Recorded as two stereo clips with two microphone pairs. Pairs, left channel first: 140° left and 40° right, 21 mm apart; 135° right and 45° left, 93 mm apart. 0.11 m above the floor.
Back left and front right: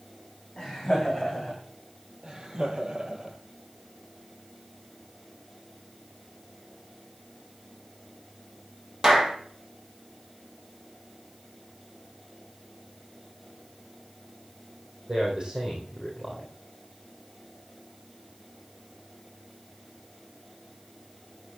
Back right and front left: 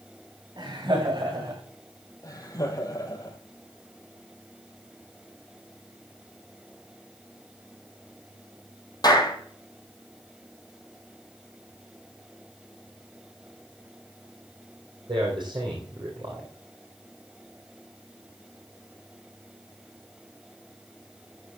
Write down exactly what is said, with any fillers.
They are the same, he replied.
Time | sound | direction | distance
0.6 | laughter | 80° left | 7 m
2.2 | laughter | 90° right | 3 m
9.0 | a clap | 95° right | 3 m
15.1 | a man speaking | 20° left | 4 m